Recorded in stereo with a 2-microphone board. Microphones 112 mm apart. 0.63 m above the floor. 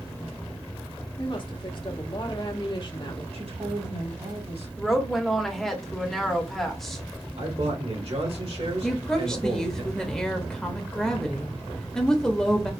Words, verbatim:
We must have fixed up a lot of ammunition that way. She told me all this. The road went on ahead through a narrow pass. I bought me and Johnson shares. You approached the youth with an air of comic gravity, and with a low bow.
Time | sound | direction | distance
1.2 | a woman speaking | 45° left (ahead or behind) | 1.3 m
3.3 | a woman speaking | 60° right (ahead or behind) | 2.5 m
4.8 | a woman speaking | centre (ahead or behind) | 1.2 m
7.4 | a man speaking | 65° right (ahead or behind) | 2.5 m
8.8 | a woman speaking | 5° left (ahead or behind) | 0.9 m